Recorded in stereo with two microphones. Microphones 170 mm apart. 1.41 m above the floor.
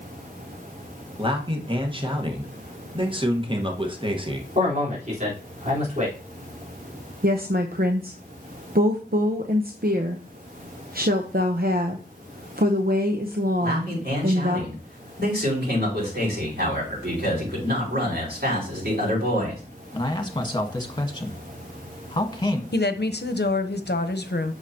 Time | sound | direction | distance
1.2 | a man speaking | 30° right (ahead or behind) | 1.4 m
4.5 | a man speaking | 45° right (ahead or behind) | 4 m
7.2 | a woman speaking | 60° right (ahead or behind) | 0.7 m
13.6 | a man speaking | 75° right (ahead or behind) | 5 m
19.9 | a man speaking | 25° left (ahead or behind) | 1.3 m
22.7 | a woman speaking | 80° left | 0.8 m